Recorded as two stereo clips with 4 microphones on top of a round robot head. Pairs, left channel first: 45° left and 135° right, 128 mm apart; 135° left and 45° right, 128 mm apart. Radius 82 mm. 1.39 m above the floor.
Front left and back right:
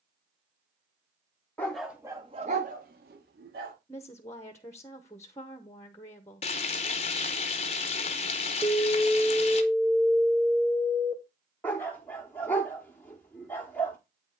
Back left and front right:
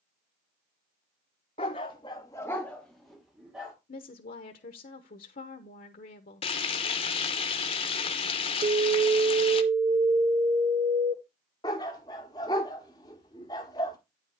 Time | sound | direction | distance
1.6 | a dog barking | 115° left | 0.9 m
3.9 | a woman speaking | 115° left | 0.8 m
6.4 | frying | 90° left | 0.7 m
8.6 | an alarm | 65° right | 1.7 m
11.6 | a dog barking | 110° left | 1.0 m